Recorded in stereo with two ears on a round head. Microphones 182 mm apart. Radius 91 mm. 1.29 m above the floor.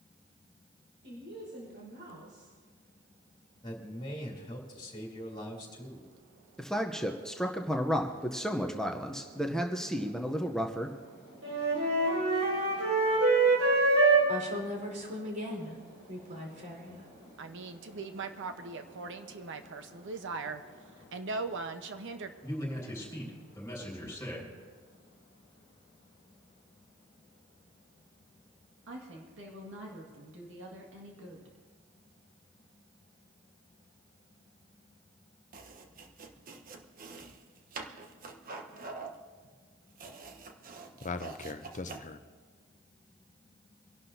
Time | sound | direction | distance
1.0 | a woman speaking | 65° right (ahead or behind) | 5 m
3.6 | a man speaking | 20° left (ahead or behind) | 3 m
6.6 | a man speaking | 5° left (ahead or behind) | 0.7 m
11.4 | a flute | 65° right (ahead or behind) | 7.5 m
14.3 | a woman speaking | 40° right (ahead or behind) | 3.5 m
17.4 | a woman speaking | 65° right (ahead or behind) | 0.9 m
22.4 | a man speaking | 15° left (ahead or behind) | 5.5 m
28.9 | a woman speaking | 70° right (ahead or behind) | 2.0 m
35.5 | chopping | 45° right (ahead or behind) | 1.0 m
41.0 | a man speaking | 40° left (ahead or behind) | 0.6 m